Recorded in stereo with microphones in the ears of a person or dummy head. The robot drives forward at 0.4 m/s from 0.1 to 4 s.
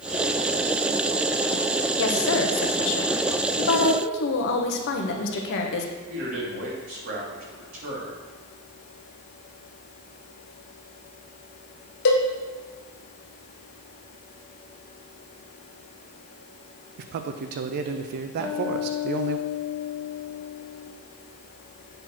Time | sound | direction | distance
2.0 | a woman speaking | 70° left (ahead or behind) | 1.1 m
6.1 | a man speaking | 55° right (ahead or behind) | 2.5 m
12.1 | a cowbell | 55° left (ahead or behind) | 0.9 m
17.0 | a man speaking | 55° right (ahead or behind) | 0.5 m
18.4 | a guitar | 55° right (ahead or behind) | 3 m